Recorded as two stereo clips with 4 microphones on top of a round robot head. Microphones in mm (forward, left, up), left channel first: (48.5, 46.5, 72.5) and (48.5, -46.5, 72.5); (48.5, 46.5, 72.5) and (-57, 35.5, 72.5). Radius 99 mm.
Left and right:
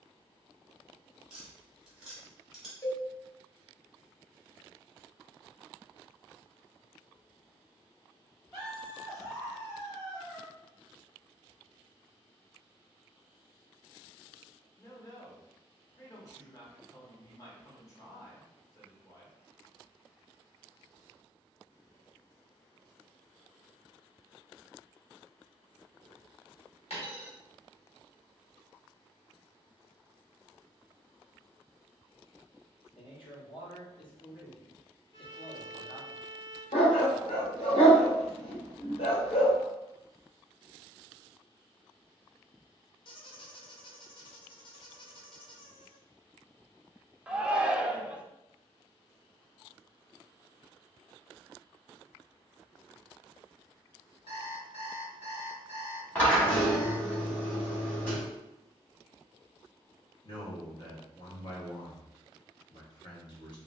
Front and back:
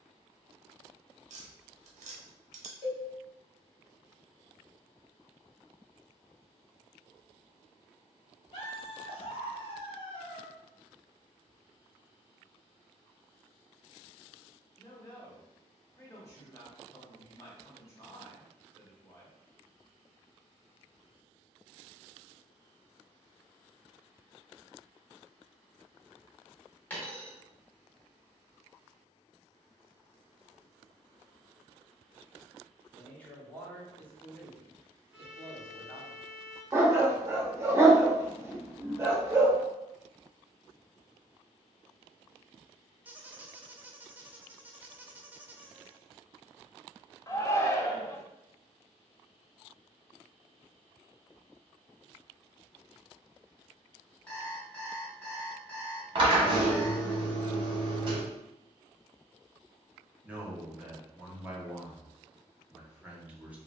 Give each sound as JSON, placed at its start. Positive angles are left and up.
{"t": 1.3, "sound": "tapping", "azimuth_deg": -175, "distance_m": 0.7}
{"t": 2.8, "sound": "a cowbell", "azimuth_deg": 30, "distance_m": 0.8}
{"t": 8.5, "sound": "laughter", "azimuth_deg": 30, "distance_m": 1.2}
{"t": 14.8, "sound": "a man speaking", "azimuth_deg": 55, "distance_m": 1.7}
{"t": 26.9, "sound": "a dropped coin", "azimuth_deg": 80, "distance_m": 1.5}
{"t": 33.0, "sound": "a man speaking", "azimuth_deg": 80, "distance_m": 1.5}
{"t": 35.1, "sound": "a violin", "azimuth_deg": 105, "distance_m": 1.4}
{"t": 36.7, "sound": "a dog barking", "azimuth_deg": 120, "distance_m": 0.9}
{"t": 43.0, "sound": "a squeak", "azimuth_deg": 110, "distance_m": 0.6}
{"t": 47.3, "sound": "a shout", "azimuth_deg": -20, "distance_m": 0.6}
{"t": 54.3, "sound": "an alarm clock", "azimuth_deg": 85, "distance_m": 1.6}
{"t": 56.1, "sound": "a drill", "azimuth_deg": 160, "distance_m": 1.4}
{"t": 60.2, "sound": "a man speaking", "azimuth_deg": 110, "distance_m": 1.3}